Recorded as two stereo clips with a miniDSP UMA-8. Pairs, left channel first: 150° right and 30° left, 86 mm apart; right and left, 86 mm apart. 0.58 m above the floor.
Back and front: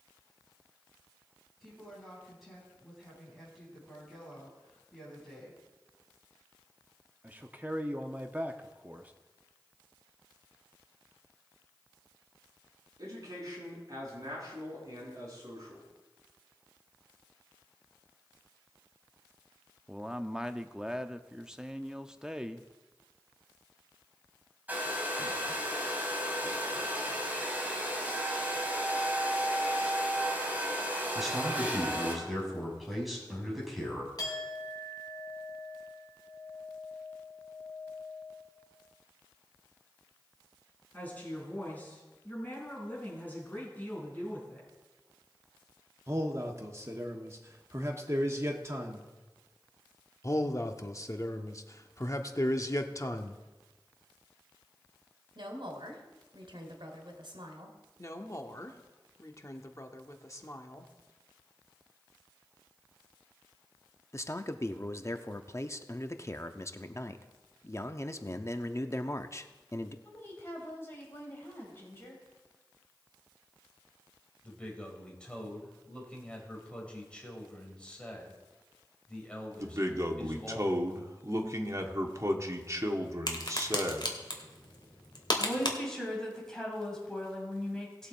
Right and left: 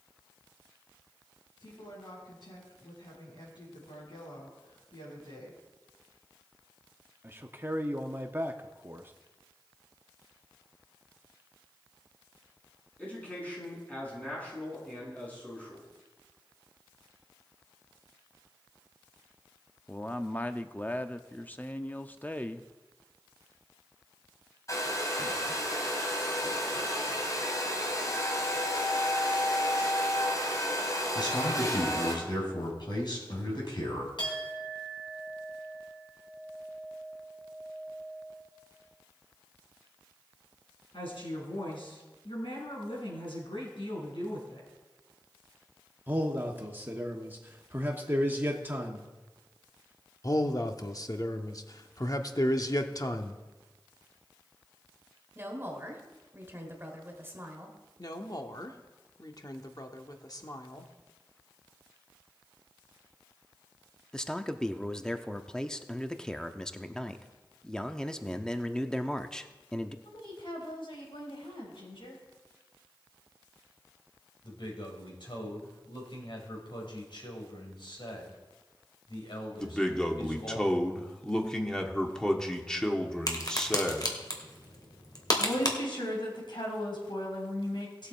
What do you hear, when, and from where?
1.6 s a woman speaking: 60° right, 4.5 m
7.2 s a man speaking: 75° left, 0.8 m
13.0 s a man speaking: 15° right, 6 m
19.9 s a man speaking: 45° right, 0.6 m
24.7 s a hair dryer: 40° right, 2.5 m
31.1 s a man speaking: 60° right, 4 m
34.2 s a clink: 110° right, 3.5 m
40.9 s a woman speaking: 80° right, 4.5 m
46.1 s a man speaking: 45° left, 1.2 m
50.2 s a man speaking: 115° right, 0.9 m
55.4 s a woman speaking: 30° left, 2 m
58.0 s a woman speaking: 110° right, 1.1 m
64.1 s a man speaking: 165° right, 0.7 m
70.0 s a woman speaking: 90° right, 4 m
74.4 s a man speaking: 75° right, 3.5 m
79.6 s a man speaking: 10° right, 1.3 m
83.3 s a crack: 125° right, 1.8 m
85.4 s a woman speaking: 70° right, 4 m